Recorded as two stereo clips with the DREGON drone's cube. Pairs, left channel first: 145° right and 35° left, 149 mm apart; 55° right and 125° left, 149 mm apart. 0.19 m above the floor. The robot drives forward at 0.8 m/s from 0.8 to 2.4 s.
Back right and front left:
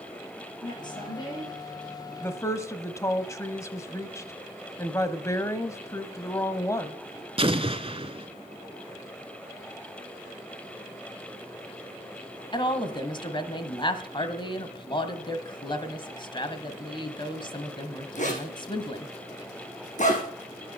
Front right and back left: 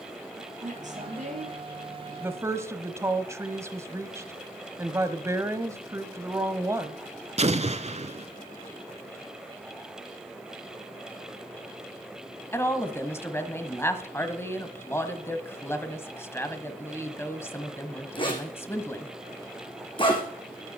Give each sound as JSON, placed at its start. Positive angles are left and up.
{"t": 0.6, "sound": "a woman speaking", "azimuth_deg": 155, "distance_m": 5.5}
{"t": 2.2, "sound": "a woman speaking", "azimuth_deg": 165, "distance_m": 1.0}
{"t": 7.4, "sound": "an explosion", "azimuth_deg": 85, "distance_m": 0.7}
{"t": 12.5, "sound": "a woman speaking", "azimuth_deg": -120, "distance_m": 1.3}
{"t": 18.1, "sound": "a zipper", "azimuth_deg": -110, "distance_m": 3.0}